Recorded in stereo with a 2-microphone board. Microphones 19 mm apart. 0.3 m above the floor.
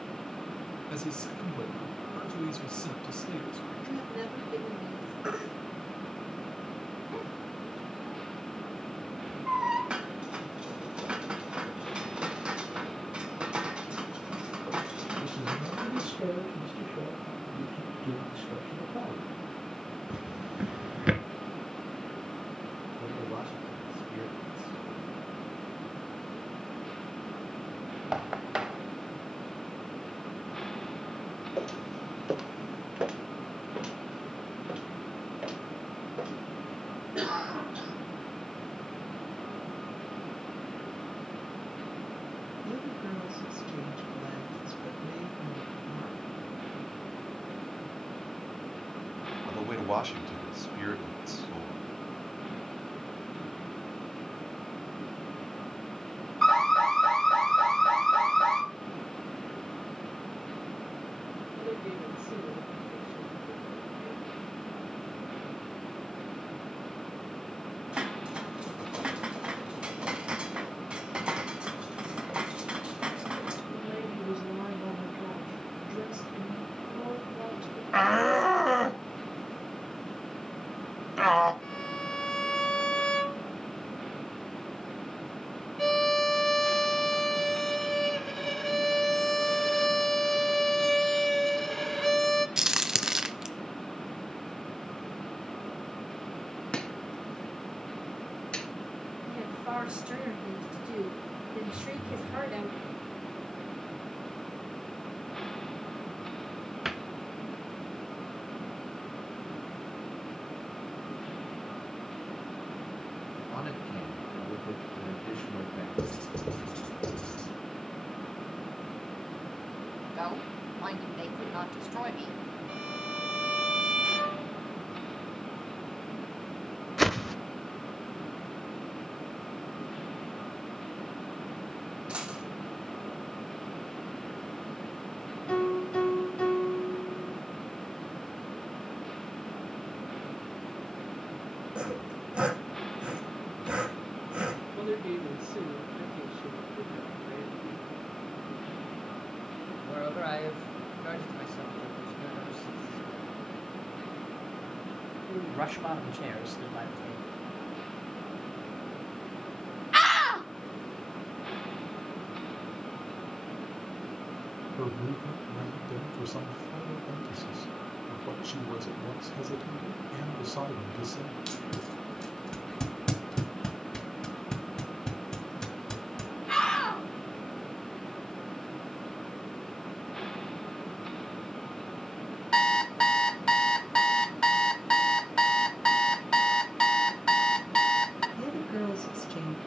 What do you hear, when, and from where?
0.9 s a man speaking: 65° left (ahead or behind), 2.5 m
3.8 s a woman speaking: 65° right (ahead or behind), 4.5 m
5.2 s a baby crying: 45° right (ahead or behind), 2 m
9.9 s dishes clattering: 65° right (ahead or behind), 1.8 m
15.2 s a man speaking: 55° right (ahead or behind), 3 m
20.1 s a drawer: 60° right (ahead or behind), 1.4 m
22.9 s a man speaking: 60° right (ahead or behind), 4.5 m
28.1 s knocking: 35° right (ahead or behind), 1.0 m
31.6 s footsteps: 35° left (ahead or behind), 0.6 m; by 37.0 s 80° right, 4 m
37.1 s a cough: 70° right (ahead or behind), 5.5 m
42.6 s a woman speaking: 75° right (ahead or behind), 4.5 m
49.5 s a man speaking: 5° right (ahead or behind), 1.6 m
56.4 s an alarm: 35° left (ahead or behind), 2.5 m
61.6 s a woman speaking: 70° right (ahead or behind), 5 m
67.9 s dishes clattering: 65° right (ahead or behind), 1.5 m
73.7 s a woman speaking: 70° right (ahead or behind), 5 m
77.9 s a shout: 5° left (ahead or behind), 1.0 m
81.6 s a violin: 60° left (ahead or behind), 1.7 m
85.8 s a violin: 10° left (ahead or behind), 0.8 m
92.6 s a crack: 30° right (ahead or behind), 0.9 m
96.7 s chopping: 70° left (ahead or behind), 2.5 m
99.3 s a woman speaking: 75° right (ahead or behind), 5 m
101.7 s a phone buzzing: 80° right, 5.5 m
106.8 s a cupboard door: 15° right (ahead or behind), 1.1 m
113.5 s a man speaking: 70° left (ahead or behind), 3 m
116.0 s writing: 70° left (ahead or behind), 4.5 m
120.2 s a woman speaking: 35° right (ahead or behind), 1.8 m
122.7 s a violin: 70° right (ahead or behind), 4 m
127.0 s a whoosh: 10° left (ahead or behind), 0.6 m
132.1 s a dropped coin: 80° right, 3 m
135.5 s a piano: 70° left (ahead or behind), 3.5 m
141.8 s sawing: 80° right, 4 m
144.8 s a woman speaking: 70° right (ahead or behind), 3.5 m
149.8 s a man speaking: 45° left (ahead or behind), 1.6 m
155.3 s a man speaking: 5° right (ahead or behind), 2.0 m
159.9 s a scream: 10° left (ahead or behind), 1.6 m
164.8 s a man speaking: 5° right (ahead or behind), 1.9 m
171.5 s tape being pulled: 35° left (ahead or behind), 2 m
176.5 s a scream: 40° left (ahead or behind), 2 m
182.5 s an alarm clock: 45° left (ahead or behind), 0.7 m
188.4 s a woman speaking: 70° left (ahead or behind), 3 m